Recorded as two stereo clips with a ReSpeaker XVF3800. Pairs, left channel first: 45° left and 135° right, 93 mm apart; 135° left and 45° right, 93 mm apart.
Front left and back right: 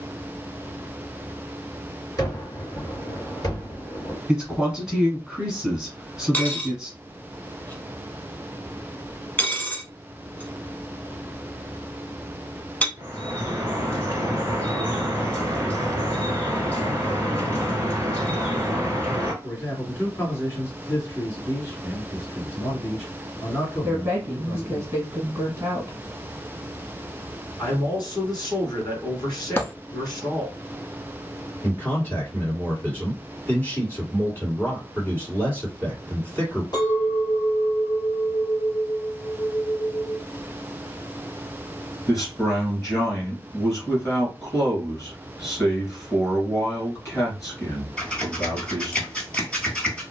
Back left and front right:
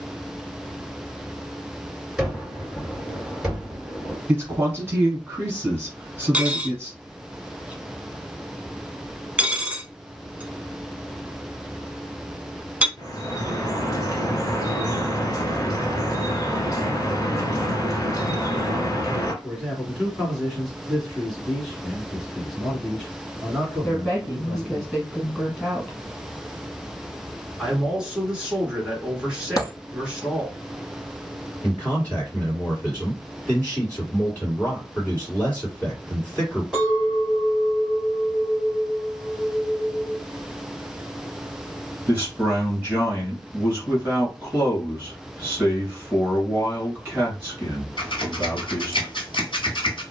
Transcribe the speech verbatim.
its quantity increases so that it's For example, the two propositions, this tree is a beech and this tree is not a beech, are not going. They're begging because they've been burnt out. I'm also the soldier that overset your soul. In contact metamorphism, thin sheets of molten rock produce less effect than thicker. This brown giant was without clothes, save for a wild catskin about his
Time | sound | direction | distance
2.2 | a gunshot | 40° left | 2 m
4.3 | a man speaking | 55° right | 1.1 m
6.3 | cutlery clinking | 5° left | 0.6 m
13.0 | dripping | 165° left | 1.0 m
19.4 | a man speaking | 55° left | 1.7 m
23.8 | a woman speaking | 140° right | 1.5 m
27.6 | a man speaking | 30° left | 1.6 m
29.6 | a dropped coin | 100° left | 0.9 m
31.6 | a man speaking | 85° left | 1.7 m
36.7 | a clink | 35° left | 1.1 m
42.1 | a man speaking | 10° left | 1.6 m
48.0 | scissors | 120° left | 0.9 m